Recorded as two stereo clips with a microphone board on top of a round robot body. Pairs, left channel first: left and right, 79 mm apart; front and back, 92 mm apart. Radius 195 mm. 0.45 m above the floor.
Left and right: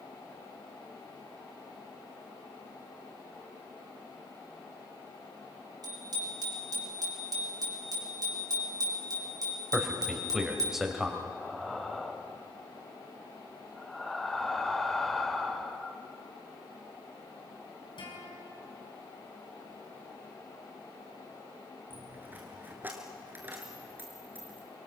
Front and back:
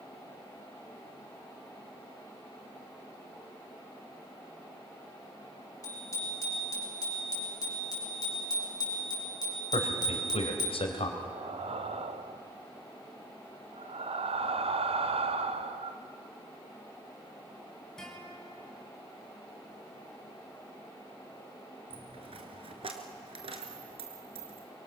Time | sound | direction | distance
5.8 | a bicycle bell | 55° right | 6 m
9.7 | a man speaking | 5° right | 3 m
11.2 | breathing | 175° left | 0.7 m
18.0 | a guitar | 85° left | 4.5 m
21.9 | a dropped coin | 160° right | 0.9 m